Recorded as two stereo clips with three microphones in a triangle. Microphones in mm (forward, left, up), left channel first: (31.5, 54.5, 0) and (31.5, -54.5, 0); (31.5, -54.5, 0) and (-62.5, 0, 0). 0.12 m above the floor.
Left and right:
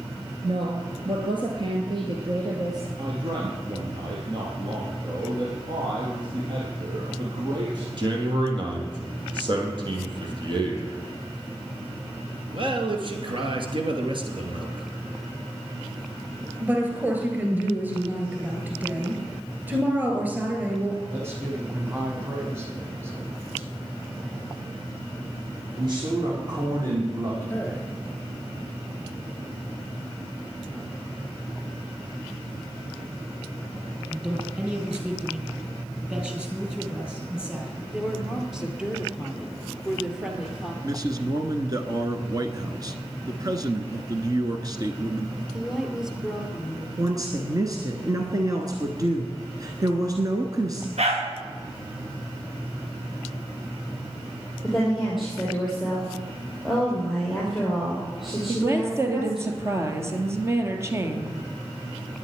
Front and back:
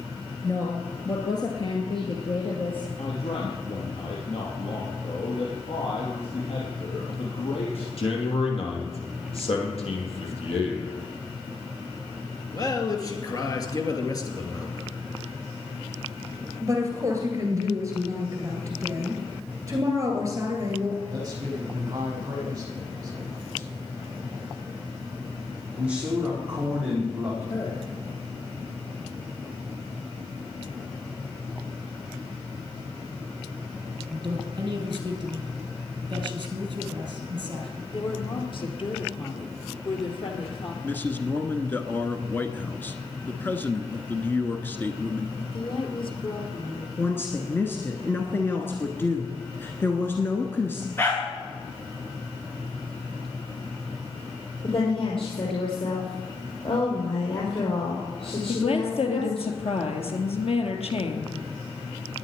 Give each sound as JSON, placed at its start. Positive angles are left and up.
{"t": 0.4, "sound": "a woman speaking", "azimuth_deg": -95, "distance_m": 1.7}
{"t": 3.0, "sound": "a man speaking", "azimuth_deg": -50, "distance_m": 3.0}
{"t": 8.0, "sound": "a man speaking", "azimuth_deg": -50, "distance_m": 4.0}
{"t": 12.5, "sound": "a man speaking", "azimuth_deg": -75, "distance_m": 2.5}
{"t": 16.6, "sound": "a woman speaking", "azimuth_deg": -160, "distance_m": 2.5}
{"t": 21.1, "sound": "a man speaking", "azimuth_deg": -155, "distance_m": 6.5}
{"t": 25.8, "sound": "a man speaking", "azimuth_deg": -130, "distance_m": 5.5}
{"t": 27.4, "sound": "a man speaking", "azimuth_deg": 20, "distance_m": 4.5}
{"t": 34.1, "sound": "a man speaking", "azimuth_deg": -170, "distance_m": 3.0}
{"t": 37.9, "sound": "a woman speaking", "azimuth_deg": -10, "distance_m": 2.5}
{"t": 40.8, "sound": "a man speaking", "azimuth_deg": -90, "distance_m": 1.3}
{"t": 45.4, "sound": "a woman speaking", "azimuth_deg": -5, "distance_m": 2.5}
{"t": 47.0, "sound": "a woman speaking", "azimuth_deg": -85, "distance_m": 1.4}
{"t": 51.0, "sound": "a dog barking", "azimuth_deg": -100, "distance_m": 4.5}
{"t": 54.6, "sound": "a woman speaking", "azimuth_deg": 0, "distance_m": 4.0}
{"t": 58.5, "sound": "a woman speaking", "azimuth_deg": -25, "distance_m": 2.5}